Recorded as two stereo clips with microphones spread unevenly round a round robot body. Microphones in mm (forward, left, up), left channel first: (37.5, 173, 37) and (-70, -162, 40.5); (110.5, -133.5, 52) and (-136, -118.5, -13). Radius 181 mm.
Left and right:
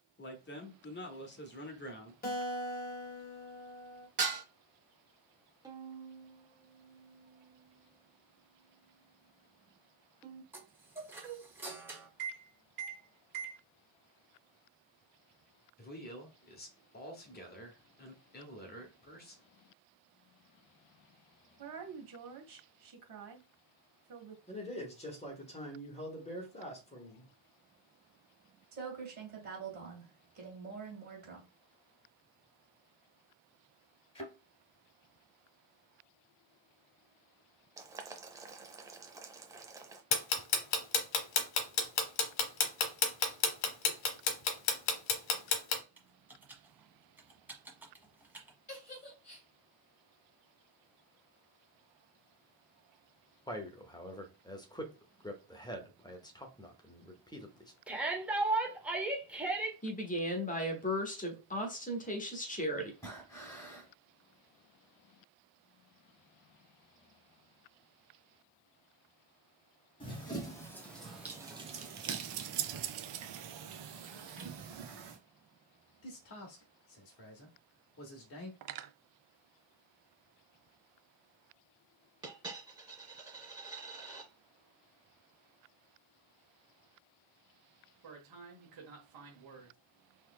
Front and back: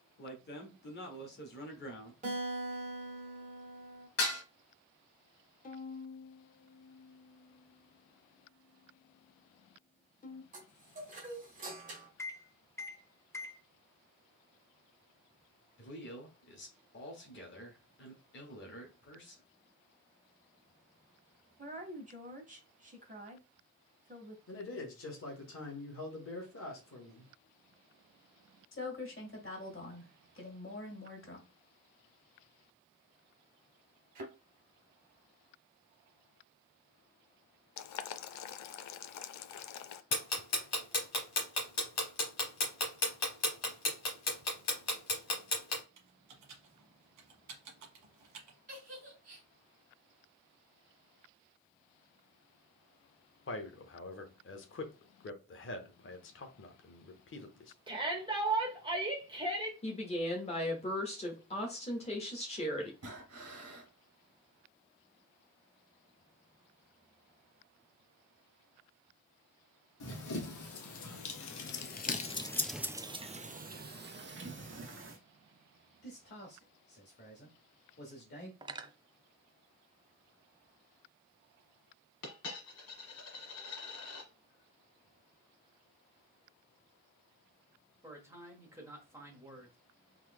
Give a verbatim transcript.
Like them, the Nautilus has run aground. Leo is altogether an illiterate person. Where are you, George? She cried, filled with... And it is just like the time you held the bear fast for me. So Grushenka babbled on, getting more and more drunk. Pyro, however, as quickly gripped the head by its topknot and repeatedly spoke. Ten dollars? Are you kidding? He began by a burst of ostentatious charity. This task, says Fraser, was as dangerous. For a time, he could not find words.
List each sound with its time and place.
0.2 s a man speaking: 40° left, 1.1 m
2.2 s a guitar: 130° left, 1.5 m
4.2 s dishes clattering: 40° right, 1.8 m
5.6 s a violin: 45° right, 0.9 m
10.5 s a chime: 170° left, 1.8 m
12.2 s a microwave: 95° right, 1.0 m
15.8 s a man speaking: 30° left, 1.2 m
21.6 s a woman speaking: 135° right, 2.0 m
24.5 s a man speaking: 10° left, 1.6 m
28.7 s a woman speaking: 45° right, 2.5 m
34.1 s a thud: 145° left, 1.8 m
37.8 s boiling: 25° right, 0.5 m
40.1 s ticking: 45° left, 1.0 m
46.0 s typing on a keyboard: 165° left, 1.1 m
48.7 s a giggle: 135° left, 2.5 m
53.5 s a man speaking: 5° left, 0.9 m
57.9 s a shout: 170° left, 1.6 m
59.8 s a woman speaking: 60° left, 1.1 m
63.0 s breathing: 155° left, 1.7 m
70.0 s running footsteps: 5° right, 1.5 m; by 75.2 s 140° right, 1.6 m
76.0 s a man speaking: 50° left, 1.0 m
78.6 s cutlery clinking: 125° right, 0.5 m
82.2 s a dropped coin: 30° right, 1.8 m
88.0 s a man speaking: 115° right, 1.4 m